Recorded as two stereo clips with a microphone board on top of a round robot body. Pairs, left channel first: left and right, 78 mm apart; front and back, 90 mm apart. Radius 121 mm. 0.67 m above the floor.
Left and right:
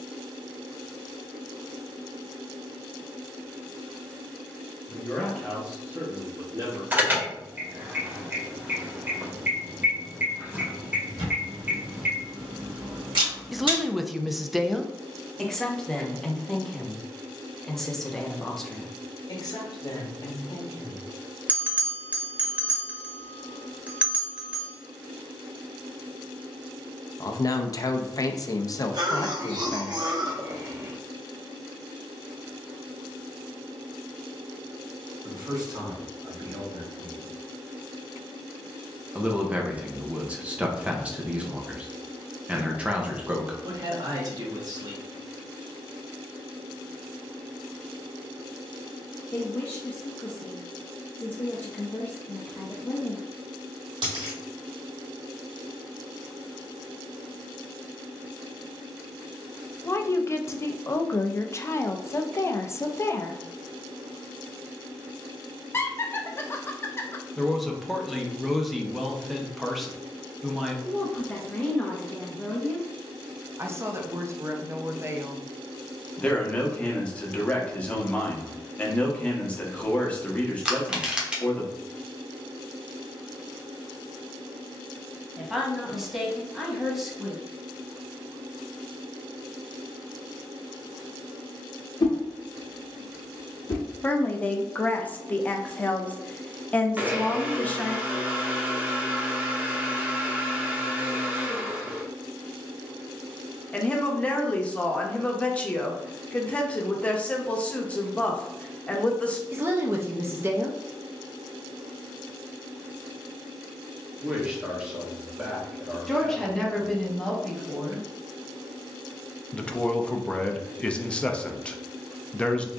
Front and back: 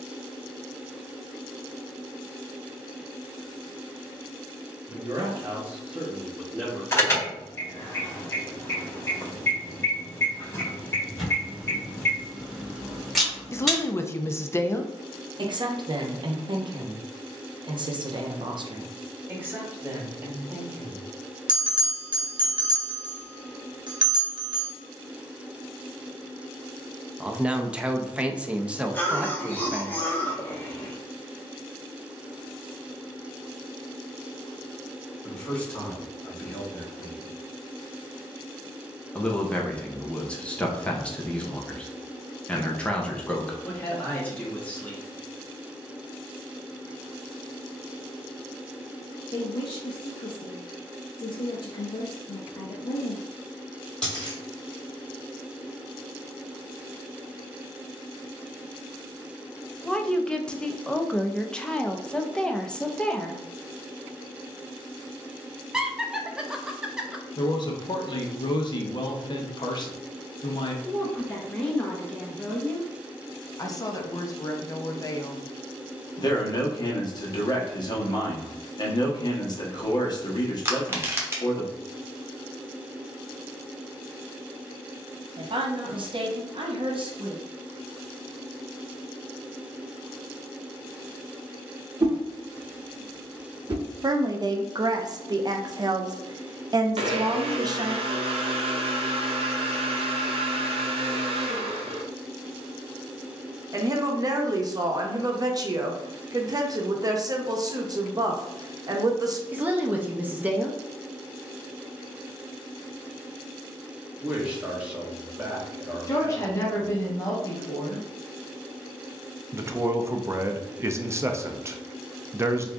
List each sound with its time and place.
4.9 s a man speaking: 135° left, 1.5 m; by 6.8 s 80° right, 2 m
6.9 s an alarm: 40° right, 2.0 m
11.2 s a camera shutter: 90° right, 1.8 m
13.5 s a woman speaking: straight ahead, 0.6 m
15.4 s a woman speaking: 175° left, 0.8 m
19.3 s a woman speaking: 115° left, 1.3 m
21.5 s a bell: 160° right, 1.0 m
27.2 s a man speaking: 105° left, 0.6 m
28.9 s a cough: 70° right, 1.6 m
35.2 s a man speaking: 75° right, 1.8 m
39.1 s a man speaking: 55° right, 0.9 m
43.6 s a man speaking: 70° right, 1.6 m
49.3 s a woman speaking: 25° left, 0.8 m
54.0 s a dropped coin: 80° right, 2 m
59.8 s a woman speaking: 75° left, 0.6 m
65.7 s laughter: 105° left, 0.6 m
67.4 s a man speaking: straight ahead, 0.9 m
70.8 s a woman speaking: 50° left, 1.0 m
73.6 s a woman speaking: 40° right, 0.8 m
76.2 s a man speaking: 20° left, 1.2 m
80.7 s crushing: 155° right, 1.3 m
85.4 s a woman speaking: 175° right, 1.1 m
92.0 s a whoosh: 125° left, 0.8 m
94.0 s a woman speaking: 155° left, 0.7 m
97.0 s a blender: 160° right, 0.7 m
103.7 s a woman speaking: 160° left, 0.9 m
109.5 s a woman speaking: 120° right, 0.7 m
114.2 s a man speaking: 140° right, 1.1 m
116.1 s a woman speaking: 15° left, 1.3 m
119.5 s a man speaking: 155° left, 0.6 m